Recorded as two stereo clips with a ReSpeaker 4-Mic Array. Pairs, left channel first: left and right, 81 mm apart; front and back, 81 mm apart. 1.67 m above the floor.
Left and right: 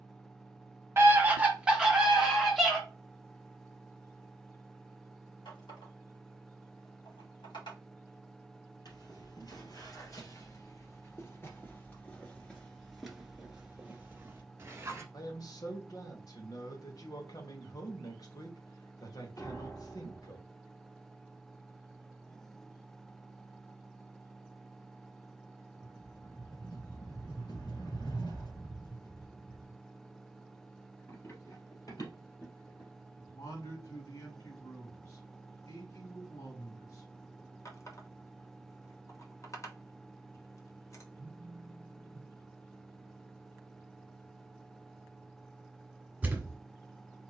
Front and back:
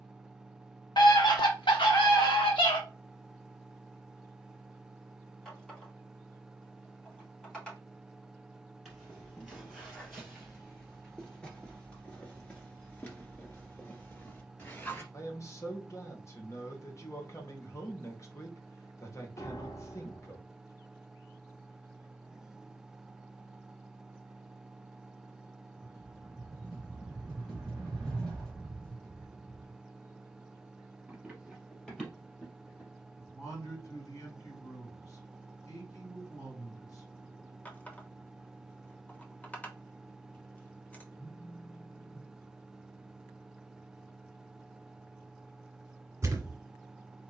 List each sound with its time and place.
1.0 s a scream: 30° right, 0.9 m; by 2.8 s 15° left, 1.3 m
5.5 s a running tap: 80° left, 3 m
8.8 s footsteps: 90° left, 3 m; by 15.0 s 50° right, 2 m
15.1 s a man speaking: 50° left, 1.5 m
19.4 s a piano: 30° left, 1.0 m
25.8 s a rattle: 80° left, 2.5 m
31.1 s running footsteps: 115° left, 1.9 m; by 32.9 s 65° left, 3.5 m
33.2 s a man speaking: 50° left, 3.5 m
37.6 s a running tap: 65° left, 1.0 m
41.1 s a phone buzzing: 10° right, 0.8 m
46.2 s a thud: 150° right, 1.6 m